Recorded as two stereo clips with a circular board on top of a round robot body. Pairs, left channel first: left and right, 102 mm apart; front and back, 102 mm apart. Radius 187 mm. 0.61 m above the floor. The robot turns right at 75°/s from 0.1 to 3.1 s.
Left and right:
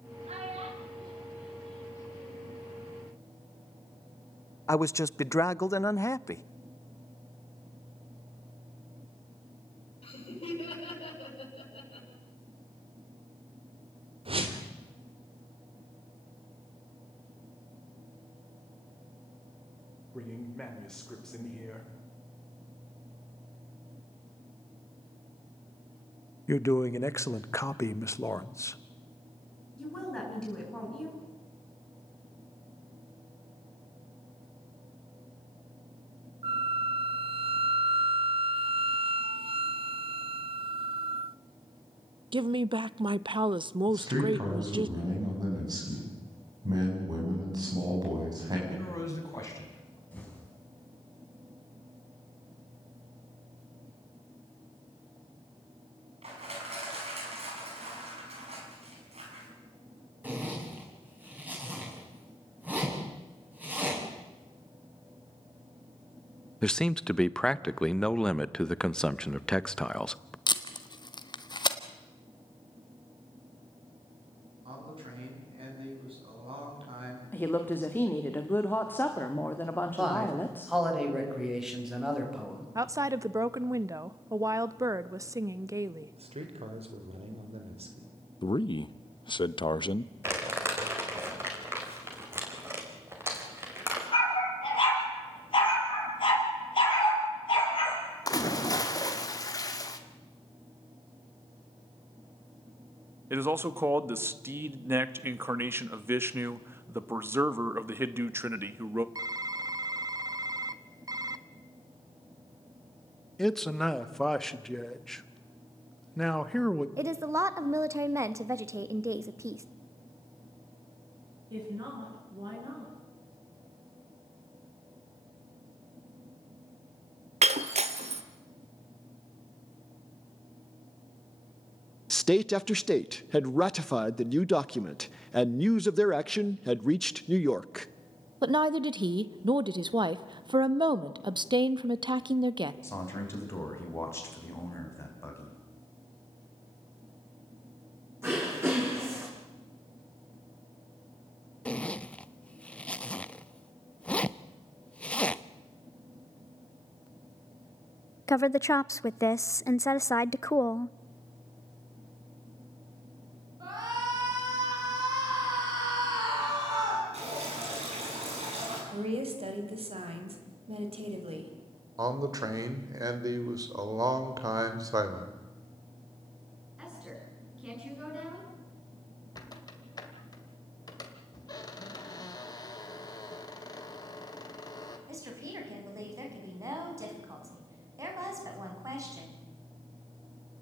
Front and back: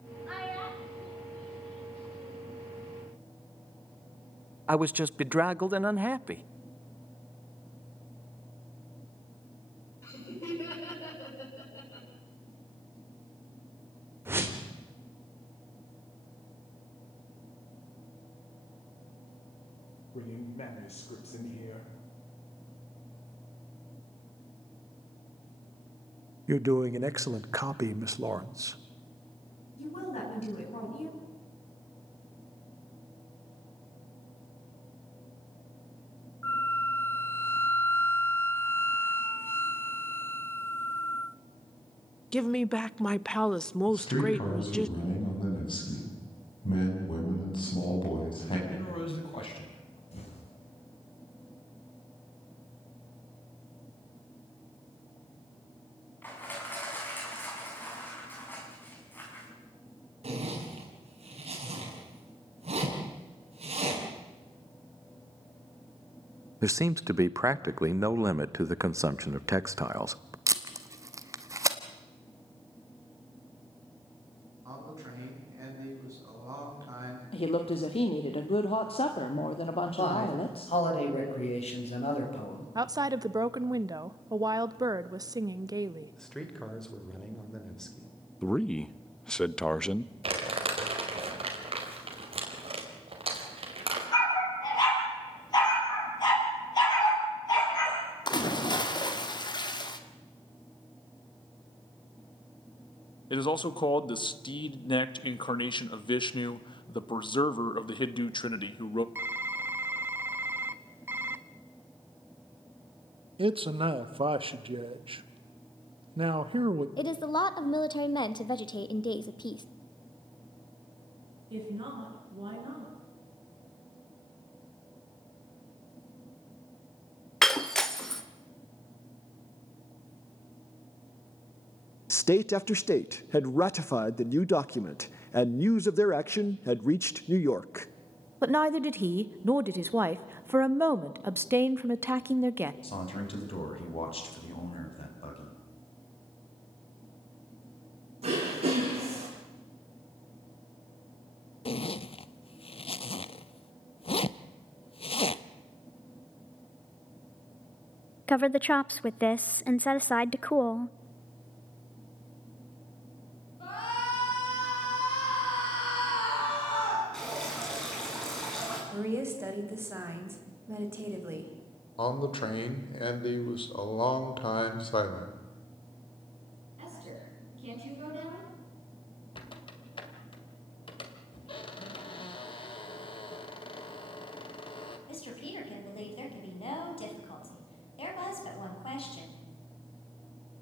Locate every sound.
0.3 s a child speaking: 105° right, 2.5 m; by 2.5 s 65° left, 2.5 m
4.7 s a man speaking: 120° left, 0.5 m
10.0 s laughter: 60° left, 7.5 m
14.2 s a whoosh: 115° right, 3 m
20.1 s a man speaking: 5° left, 2.5 m
26.5 s a man speaking: 140° left, 1.1 m
29.8 s a woman speaking: 5° left, 9.5 m
36.4 s a flute: 65° right, 0.6 m
42.3 s a woman speaking: 80° right, 0.7 m
43.9 s a man speaking: 40° right, 7.5 m
48.7 s a man speaking: 30° left, 5 m
50.1 s an explosion: 15° left, 4.5 m
56.2 s crushing: 70° right, 6.5 m
60.2 s a zipper: 165° right, 6.5 m
66.6 s a man speaking: 165° left, 1.0 m
70.5 s tape being pulled: 125° left, 1.7 m
74.7 s a man speaking: 120° right, 10 m
77.3 s a woman speaking: 20° left, 1.6 m
80.0 s a man speaking: 5° right, 5.5 m
82.8 s a woman speaking: 140° right, 1.0 m
86.1 s a man speaking: 85° right, 3.5 m
88.4 s a man speaking: 80° left, 0.9 m
90.2 s crumpling: 155° right, 5 m
94.1 s a dog barking: 50° left, 6 m
98.3 s a splash: 40° left, 2.5 m
103.3 s a man speaking: 25° right, 1.3 m
109.2 s typing on a keyboard: 120° right, 1.3 m
113.4 s a man speaking: 175° left, 1.3 m
117.0 s a woman speaking: 35° right, 1.4 m
121.5 s a woman speaking: 140° right, 10 m
127.4 s breaking glass: 85° right, 1.1 m
132.1 s a man speaking: 10° left, 0.6 m
138.4 s a woman speaking: 115° right, 1.1 m
142.8 s a man speaking: 25° left, 5 m
148.2 s throat clearing: 155° right, 9.5 m
151.7 s a zipper: 15° left, 0.8 m
158.3 s a woman speaking: 65° left, 0.5 m
163.6 s a shout: 35° right, 7.5 m
167.1 s dripping: 85° right, 9 m
168.9 s a woman speaking: 115° right, 4 m
172.0 s a man speaking: 35° right, 2.5 m
176.8 s a woman speaking: 170° right, 9 m
179.3 s a squeak: 40° left, 2 m
185.1 s a woman speaking: 30° right, 6 m